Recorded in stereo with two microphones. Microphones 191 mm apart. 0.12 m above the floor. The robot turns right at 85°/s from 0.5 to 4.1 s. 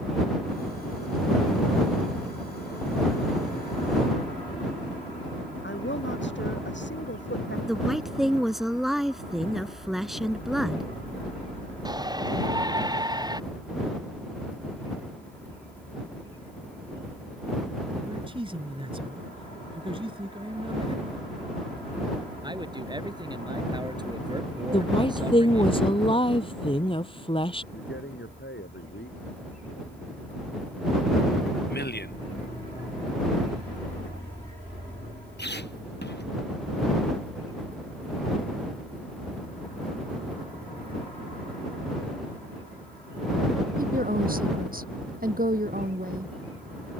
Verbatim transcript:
I will not stir a single foot. The white thing was a live thing of flesh and blood. You're teasing me, Nancy, because you think I am not. I would do everything in my power to avert war. The white thing was a live thing of flesh. You're getting your pay every week. Million. Keep your own secrets and go your own way.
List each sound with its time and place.
5.6 s a woman speaking: 75° left (ahead or behind)
7.7 s a woman speaking: centre (ahead or behind)
11.8 s a shout: 20° right (ahead or behind)
18.0 s a man speaking: 30° right (ahead or behind)
22.4 s a man speaking: 25° right (ahead or behind)
24.7 s a woman speaking: 30° left (ahead or behind)
27.7 s a man speaking: 70° left (ahead or behind)
31.7 s a man speaking: 60° left (ahead or behind)
35.4 s a squeak: 60° left (ahead or behind)
43.8 s a woman speaking: 50° right (ahead or behind)